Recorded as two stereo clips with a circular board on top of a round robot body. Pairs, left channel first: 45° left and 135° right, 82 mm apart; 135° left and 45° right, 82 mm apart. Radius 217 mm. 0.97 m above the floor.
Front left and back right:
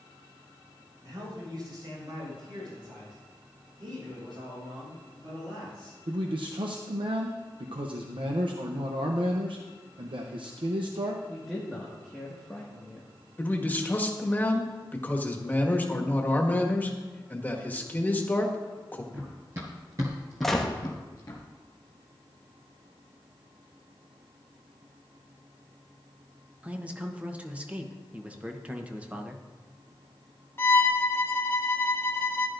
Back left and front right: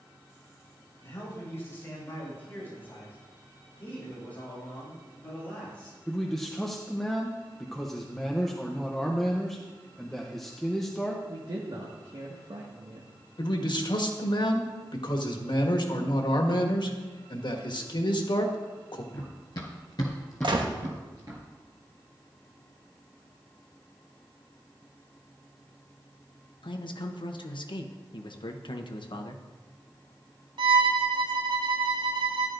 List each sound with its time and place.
1.0 s a man speaking: 170° right, 5 m; by 6.0 s 150° right, 10.5 m
6.1 s a man speaking: 140° right, 0.9 m
11.3 s a man speaking: 45° right, 1.9 m
13.4 s a man speaking: 115° left, 1.6 m
19.1 s running footsteps: 175° left, 2.0 m; by 21.4 s 5° right, 1.6 m
20.4 s a gunshot: 40° right, 1.4 m
26.6 s a man speaking: 150° left, 1.1 m
30.6 s a violin: 20° right, 0.5 m